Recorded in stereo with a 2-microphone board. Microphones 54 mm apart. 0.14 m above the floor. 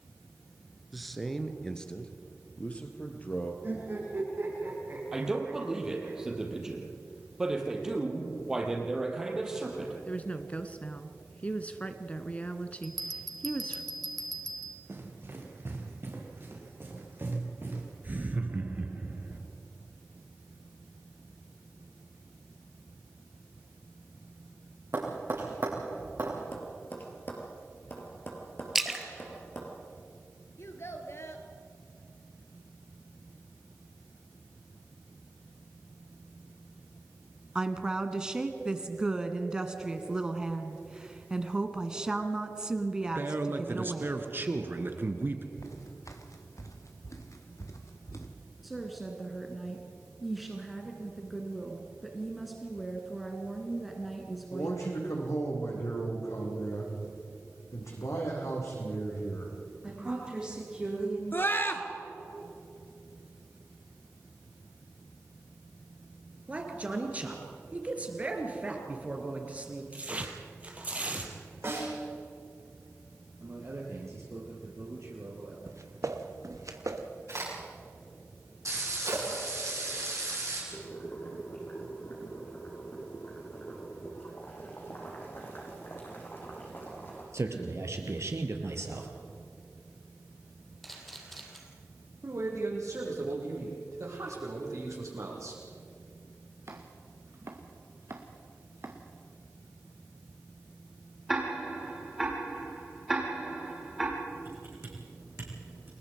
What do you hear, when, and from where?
0.9 s a man speaking: centre (ahead or behind), 1.6 m; by 3.5 s 30° left (ahead or behind), 3 m
3.6 s laughter: 45° right (ahead or behind), 8.5 m
5.1 s a man speaking: 10° right (ahead or behind), 4 m
10.1 s a woman speaking: 25° left (ahead or behind), 1.2 m
12.8 s a bell: centre (ahead or behind), 3 m
14.9 s running footsteps: 50° right (ahead or behind), 4 m; by 17.8 s 45° right (ahead or behind), 7 m
18.0 s laughter: 35° right (ahead or behind), 2.5 m
24.9 s tapping: 55° right (ahead or behind), 6 m
26.5 s tapping: 40° left (ahead or behind), 3.5 m
28.8 s a splash: 5° right (ahead or behind), 1.8 m
30.6 s a child speaking: 55° left (ahead or behind), 2 m
37.5 s a woman speaking: 15° right (ahead or behind), 1.3 m
43.1 s a man speaking: 45° right (ahead or behind), 1.8 m
45.6 s footsteps: 75° left (ahead or behind), 2.5 m; by 48.3 s 70° left (ahead or behind), 2.5 m
48.6 s a woman speaking: 5° right (ahead or behind), 1.8 m
54.5 s a man speaking: 75° left (ahead or behind), 6 m
59.8 s a woman speaking: 20° right (ahead or behind), 8 m
61.3 s a scream: 40° left (ahead or behind), 1.9 m
66.5 s a man speaking: 25° right (ahead or behind), 3 m
69.9 s tearing paper: 25° right (ahead or behind), 2 m
71.6 s a snare drum: 55° right (ahead or behind), 8 m
73.4 s a man speaking: 60° right (ahead or behind), 4 m
75.7 s footsteps: 65° right (ahead or behind), 1.8 m; by 77.0 s 75° right (ahead or behind), 2.5 m
77.3 s a crack: 65° right (ahead or behind), 10 m
78.7 s frying: 70° right (ahead or behind), 5.5 m
80.7 s boiling: 40° left (ahead or behind), 4.5 m
87.3 s a man speaking: 65° right (ahead or behind), 2.5 m
90.8 s a camera shutter: 5° left (ahead or behind), 3.5 m
92.2 s a man speaking: 80° right, 6 m
96.7 s chopping: 55° right (ahead or behind), 2.5 m
101.3 s ticking: 10° right (ahead or behind), 9.5 m
104.5 s typing on a keyboard: 45° right (ahead or behind), 5.5 m